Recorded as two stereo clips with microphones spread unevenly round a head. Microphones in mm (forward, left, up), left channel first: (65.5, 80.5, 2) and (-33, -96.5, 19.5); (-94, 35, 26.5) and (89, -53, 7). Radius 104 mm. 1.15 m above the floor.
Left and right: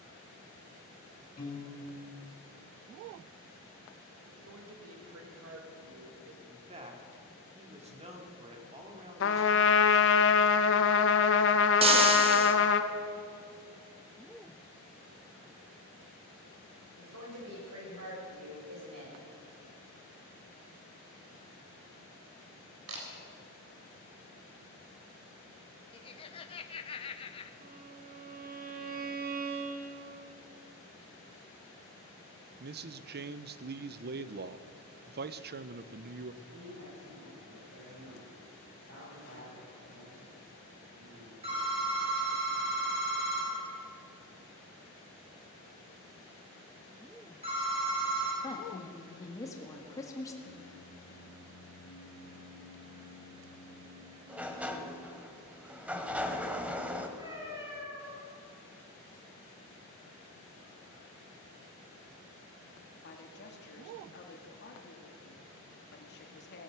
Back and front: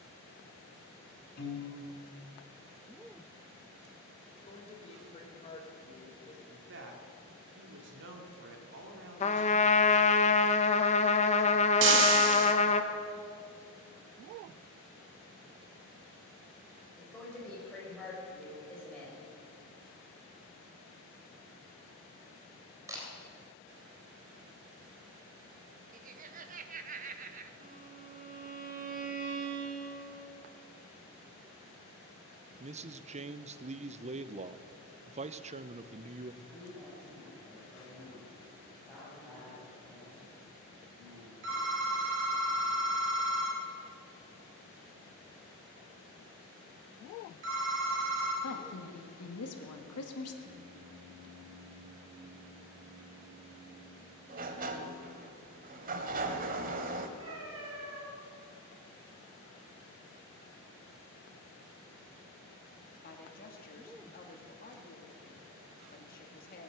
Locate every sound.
1.4 s a piano: 115° left, 4 m
4.3 s a woman speaking: 145° right, 1.9 m
6.5 s a man speaking: 60° right, 2.5 m
9.2 s a trumpet: 95° left, 0.8 m
11.8 s frying: 60° right, 1.2 m
17.0 s a woman speaking: 120° right, 6 m
22.9 s a camera shutter: 100° right, 3.5 m
25.9 s laughter: 5° left, 0.5 m
27.6 s a violin: 70° right, 1.7 m
32.6 s a man speaking: 80° right, 0.6 m
36.4 s a man speaking: 120° right, 6.5 m
41.4 s a phone ringing: 55° right, 4 m
48.4 s a woman speaking: 135° left, 1.8 m
50.4 s singing: 35° left, 1.6 m
54.3 s a sliding door: 45° right, 1.1 m
57.2 s a cat meowing: 45° right, 5 m
63.0 s a woman speaking: 105° left, 1.7 m